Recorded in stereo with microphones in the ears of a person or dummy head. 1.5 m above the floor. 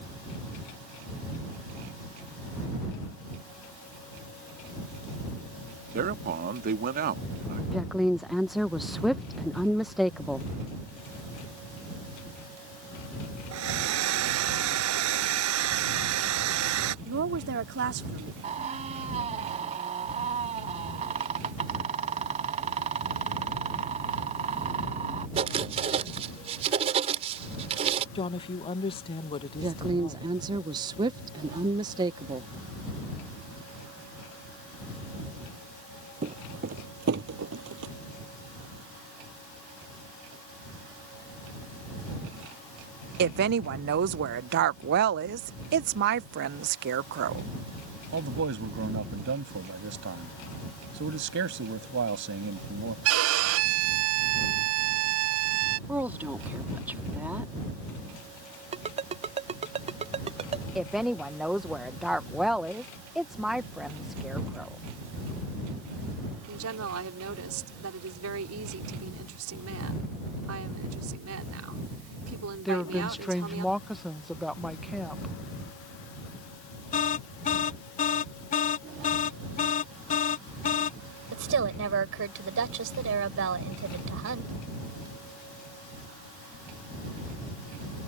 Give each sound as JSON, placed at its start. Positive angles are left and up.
{"t": 5.9, "sound": "a man speaking", "side_deg": -50}
{"t": 7.7, "sound": "a woman speaking", "side_deg": 0}
{"t": 13.5, "sound": "a hair dryer", "side_deg": -75}
{"t": 17.1, "sound": "a woman speaking", "side_deg": -65}
{"t": 18.4, "sound": "a squeak", "side_deg": -30}
{"t": 25.4, "sound": "writing", "side_deg": -30}
{"t": 28.1, "sound": "a woman speaking", "side_deg": 25}
{"t": 29.6, "sound": "a woman speaking", "side_deg": -20}
{"t": 36.2, "sound": "footsteps", "side_deg": -35}
{"t": 43.2, "sound": "a woman speaking", "side_deg": -55}
{"t": 48.1, "sound": "a man speaking", "side_deg": -65}
{"t": 53.0, "sound": "a violin", "side_deg": -75}
{"t": 55.9, "sound": "a woman speaking", "side_deg": -10}
{"t": 58.7, "sound": "a ringtone", "side_deg": -35}
{"t": 60.8, "sound": "a woman speaking", "side_deg": -5}
{"t": 66.5, "sound": "a woman speaking", "side_deg": -75}
{"t": 72.7, "sound": "a woman speaking", "side_deg": 0}
{"t": 76.9, "sound": "an alarm", "side_deg": 40}
{"t": 81.3, "sound": "a woman speaking", "side_deg": -65}